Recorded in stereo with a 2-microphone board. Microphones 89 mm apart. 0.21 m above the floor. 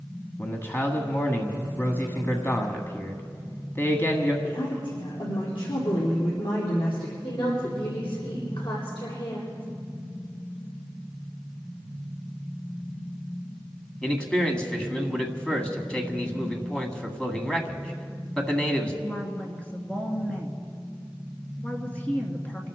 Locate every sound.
0.4 s a man speaking: 25° left (ahead or behind), 1.3 m
4.4 s a woman speaking: 75° left (ahead or behind), 4.5 m
7.2 s a woman speaking: 75° left (ahead or behind), 7.5 m
14.0 s a man speaking: 10° left (ahead or behind), 2.0 m
19.0 s a woman speaking: 15° left (ahead or behind), 2.5 m